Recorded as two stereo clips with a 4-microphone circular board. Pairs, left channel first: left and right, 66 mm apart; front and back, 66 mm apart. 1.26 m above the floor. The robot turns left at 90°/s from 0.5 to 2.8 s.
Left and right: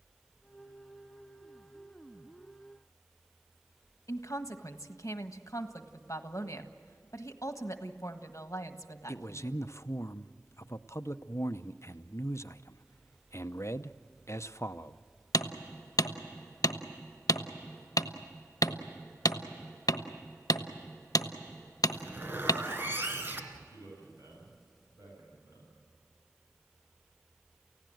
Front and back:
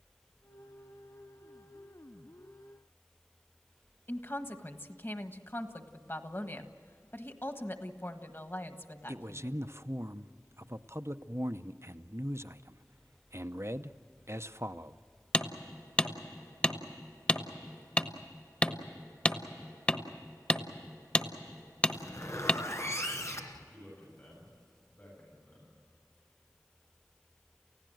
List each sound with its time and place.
4.1 s a woman speaking: 55° left, 1.5 m
9.1 s a man speaking: 130° left, 0.7 m
15.3 s hammering: 70° left, 1.2 m
21.9 s a zipper: 35° right, 2.5 m
23.7 s a man speaking: 60° right, 8 m